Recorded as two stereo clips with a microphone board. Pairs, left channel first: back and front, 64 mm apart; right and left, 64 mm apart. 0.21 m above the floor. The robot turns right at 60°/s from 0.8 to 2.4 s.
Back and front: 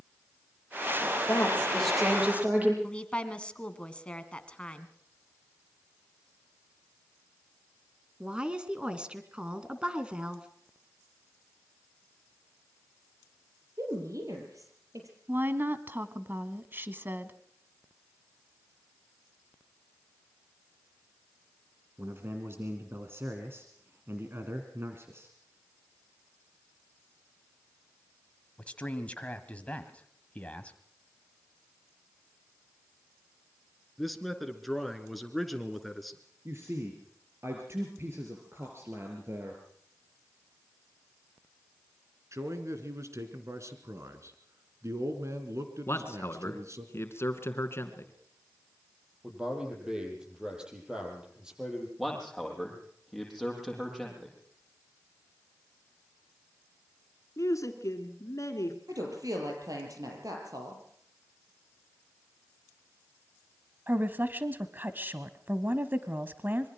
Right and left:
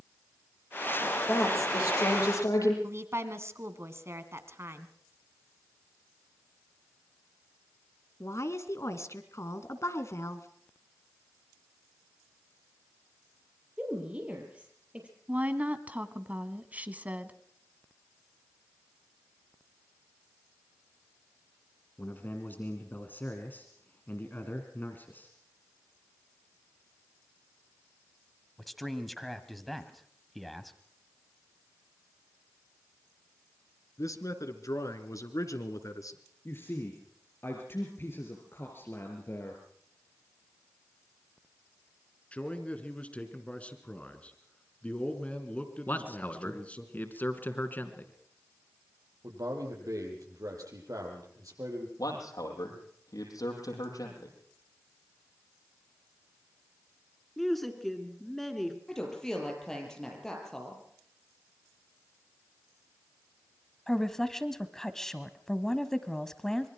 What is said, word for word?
That's the strangest argument. Believed by most schoolboys there at that time. Why is the oyster called a bivalve? Two years. Why not talk about it, she said. One of them was named Belisarius, and the other Narcissus. What strange craft is that? He asked. This method of drawing was original with Edison. You see, I've two pieces of copse land there. Showing that he was taken by surprise, the old man looked at Once, his master however, with something. He observed to her gently. What Bobby had bathed and dressed he found, in spite of... Once, however, he observed to her gently. Music in many... I don't feel like playing tonight, that's all. Her reflections were cut short, for one of the girls glanced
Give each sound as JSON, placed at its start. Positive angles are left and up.
{"t": 1.3, "sound": "a woman speaking", "azimuth_deg": -130, "distance_m": 8.0}
{"t": 2.8, "sound": "a woman speaking", "azimuth_deg": 115, "distance_m": 2.0}
{"t": 8.2, "sound": "a woman speaking", "azimuth_deg": -70, "distance_m": 2.0}
{"t": 13.8, "sound": "a woman speaking", "azimuth_deg": 20, "distance_m": 4.5}
{"t": 15.3, "sound": "a woman speaking", "azimuth_deg": 35, "distance_m": 1.5}
{"t": 22.0, "sound": "a man speaking", "azimuth_deg": -40, "distance_m": 2.0}
{"t": 28.6, "sound": "a man speaking", "azimuth_deg": -175, "distance_m": 1.5}
{"t": 34.0, "sound": "a man speaking", "azimuth_deg": -90, "distance_m": 2.5}
{"t": 36.5, "sound": "a man speaking", "azimuth_deg": -40, "distance_m": 3.5}
{"t": 42.3, "sound": "a man speaking", "azimuth_deg": -25, "distance_m": 3.0}
{"t": 45.9, "sound": "a man speaking", "azimuth_deg": -145, "distance_m": 2.5}
{"t": 49.2, "sound": "a man speaking", "azimuth_deg": 75, "distance_m": 6.5}
{"t": 52.0, "sound": "a man speaking", "azimuth_deg": -90, "distance_m": 7.0}
{"t": 57.4, "sound": "a woman speaking", "azimuth_deg": -175, "distance_m": 3.0}
{"t": 58.9, "sound": "a woman speaking", "azimuth_deg": -10, "distance_m": 7.0}
{"t": 63.9, "sound": "a woman speaking", "azimuth_deg": -15, "distance_m": 1.1}